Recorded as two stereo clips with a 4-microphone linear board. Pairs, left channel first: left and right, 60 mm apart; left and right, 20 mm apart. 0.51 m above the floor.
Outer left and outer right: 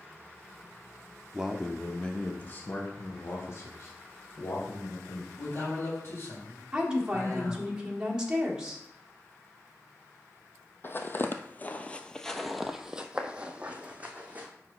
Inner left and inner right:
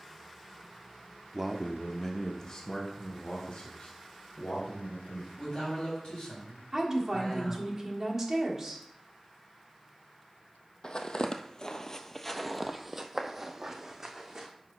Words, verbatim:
lobby were many of the smart new officers walking and with our love to some. How'd you find yeah. things when you came downstairs?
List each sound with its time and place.
1.3 s a man speaking: 15° right (ahead or behind), 0.7 m; by 5.3 s 60° left (ahead or behind), 2 m
5.4 s a man speaking: 45° left (ahead or behind), 3.5 m
6.7 s a woman speaking: 15° right (ahead or behind), 1.3 m
10.8 s footsteps: 40° left (ahead or behind), 0.8 m; by 14.5 s 25° right (ahead or behind), 1.5 m